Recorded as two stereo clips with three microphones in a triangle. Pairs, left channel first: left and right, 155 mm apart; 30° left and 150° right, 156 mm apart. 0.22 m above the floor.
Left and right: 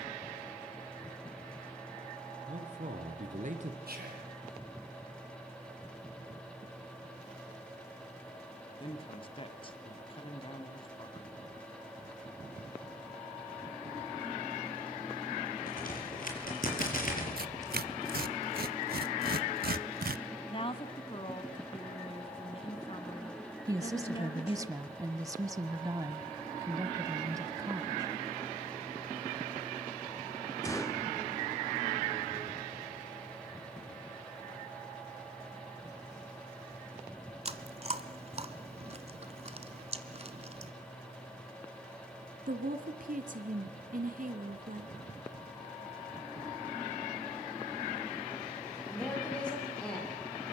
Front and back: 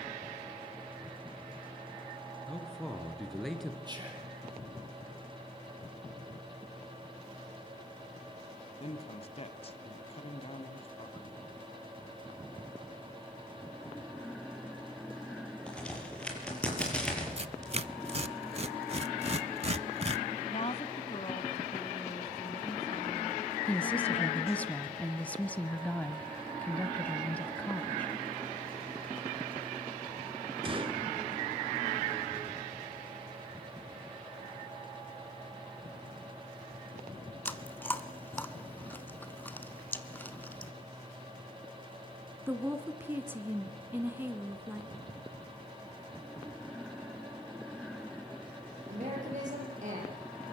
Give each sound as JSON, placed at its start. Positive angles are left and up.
{"t": 2.5, "sound": "a man speaking", "azimuth_deg": -60, "distance_m": 3.0}
{"t": 3.9, "sound": "whispering", "azimuth_deg": -90, "distance_m": 6.5}
{"t": 8.8, "sound": "a man speaking", "azimuth_deg": 55, "distance_m": 1.7}
{"t": 15.7, "sound": "a crack", "azimuth_deg": 115, "distance_m": 6.0}
{"t": 17.4, "sound": "tearing paper", "azimuth_deg": -100, "distance_m": 0.6}
{"t": 20.5, "sound": "a woman speaking", "azimuth_deg": 55, "distance_m": 1.6}
{"t": 23.7, "sound": "a woman speaking", "azimuth_deg": -45, "distance_m": 1.1}
{"t": 30.6, "sound": "a gunshot", "azimuth_deg": 160, "distance_m": 1.1}
{"t": 37.5, "sound": "chewing", "azimuth_deg": -45, "distance_m": 1.3}
{"t": 42.5, "sound": "a woman speaking", "azimuth_deg": -75, "distance_m": 2.0}
{"t": 48.9, "sound": "a woman speaking", "azimuth_deg": 175, "distance_m": 9.0}